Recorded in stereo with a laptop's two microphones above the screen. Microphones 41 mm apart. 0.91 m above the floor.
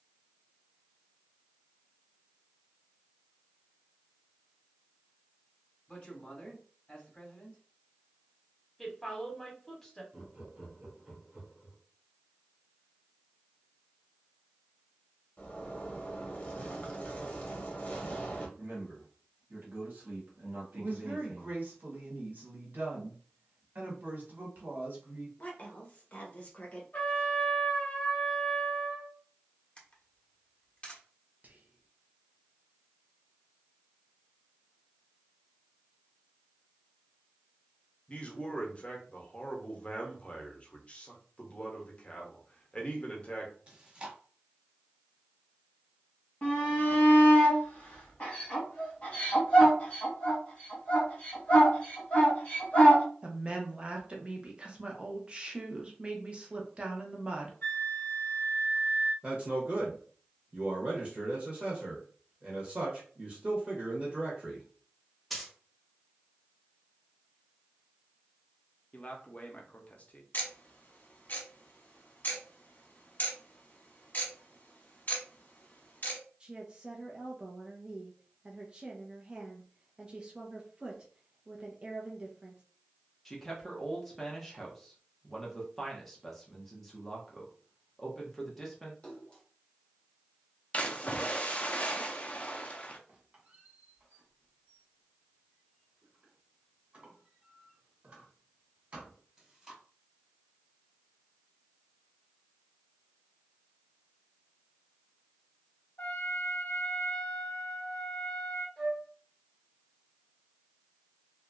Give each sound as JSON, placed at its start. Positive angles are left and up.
{"t": 5.9, "sound": "a man speaking", "side_deg": 25, "distance_m": 1.9}
{"t": 8.8, "sound": "a woman speaking", "side_deg": 5, "distance_m": 0.8}
{"t": 10.1, "sound": "laughter", "side_deg": -25, "distance_m": 0.9}
{"t": 15.4, "sound": "a zipper", "side_deg": 45, "distance_m": 1.1}
{"t": 18.6, "sound": "a man speaking", "side_deg": -50, "distance_m": 1.3}
{"t": 20.7, "sound": "a woman speaking", "side_deg": -55, "distance_m": 1.4}
{"t": 25.4, "sound": "a woman speaking", "side_deg": 35, "distance_m": 0.9}
{"t": 26.9, "sound": "a trumpet", "side_deg": 35, "distance_m": 0.6}
{"t": 29.8, "sound": "a camera shutter", "side_deg": 30, "distance_m": 1.0}
{"t": 31.4, "sound": "whispering", "side_deg": -45, "distance_m": 0.5}
{"t": 38.1, "sound": "a man speaking", "side_deg": 25, "distance_m": 0.7}
{"t": 43.7, "sound": "chewing", "side_deg": -25, "distance_m": 0.9}
{"t": 46.4, "sound": "a shout", "side_deg": 40, "distance_m": 1.4}
{"t": 53.2, "sound": "a woman speaking", "side_deg": -30, "distance_m": 0.6}
{"t": 57.6, "sound": "a flute", "side_deg": 50, "distance_m": 1.3}
{"t": 59.2, "sound": "a man speaking", "side_deg": -35, "distance_m": 0.8}
{"t": 65.3, "sound": "a dropped coin", "side_deg": -5, "distance_m": 0.6}
{"t": 68.9, "sound": "a man speaking", "side_deg": 35, "distance_m": 0.6}
{"t": 70.3, "sound": "ticking", "side_deg": 45, "distance_m": 1.0}
{"t": 76.4, "sound": "a woman speaking", "side_deg": -20, "distance_m": 0.6}
{"t": 83.2, "sound": "a man speaking", "side_deg": 5, "distance_m": 0.8}
{"t": 89.0, "sound": "a splash", "side_deg": 30, "distance_m": 1.1}
{"t": 90.7, "sound": "a splash", "side_deg": 35, "distance_m": 0.5}
{"t": 93.1, "sound": "a squeak", "side_deg": -25, "distance_m": 1.5}
{"t": 99.4, "sound": "chewing", "side_deg": -5, "distance_m": 1.9}
{"t": 106.0, "sound": "a trumpet", "side_deg": 60, "distance_m": 0.8}
{"t": 108.8, "sound": "a flute", "side_deg": 15, "distance_m": 1.6}